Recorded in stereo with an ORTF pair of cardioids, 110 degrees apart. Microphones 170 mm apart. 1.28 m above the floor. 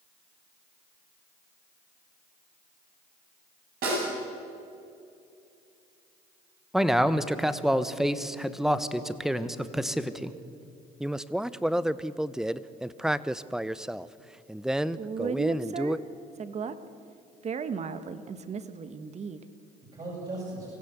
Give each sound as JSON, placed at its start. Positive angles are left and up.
{"t": 3.8, "sound": "a snare drum", "azimuth_deg": -65, "distance_m": 9.0}
{"t": 6.7, "sound": "a man speaking", "azimuth_deg": 0, "distance_m": 1.2}
{"t": 11.0, "sound": "a man speaking", "azimuth_deg": -5, "distance_m": 0.7}
{"t": 15.0, "sound": "a woman speaking", "azimuth_deg": -40, "distance_m": 1.4}
{"t": 19.8, "sound": "a man speaking", "azimuth_deg": -35, "distance_m": 8.0}